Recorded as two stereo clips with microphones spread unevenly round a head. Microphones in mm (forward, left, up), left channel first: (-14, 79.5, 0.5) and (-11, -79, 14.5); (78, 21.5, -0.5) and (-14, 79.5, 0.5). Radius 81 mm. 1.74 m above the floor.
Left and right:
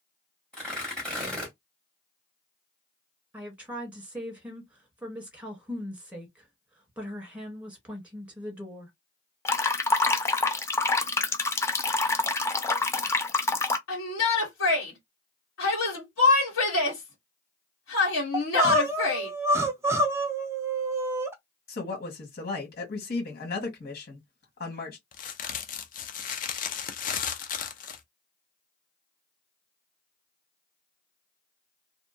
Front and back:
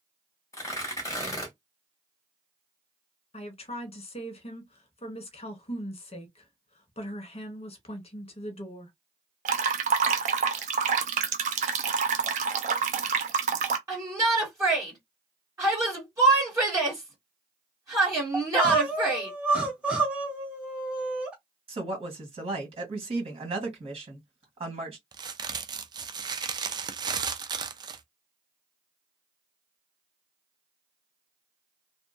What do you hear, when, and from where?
0.5 s tearing paper: straight ahead, 1.3 m
3.3 s a woman speaking: 10° right, 1.2 m
9.4 s dripping: 165° left, 0.5 m
13.9 s a shout: 85° left, 1.7 m
18.3 s crying: 140° right, 0.6 m
21.7 s a woman speaking: 120° left, 1.8 m
25.1 s a crack: 115° left, 0.5 m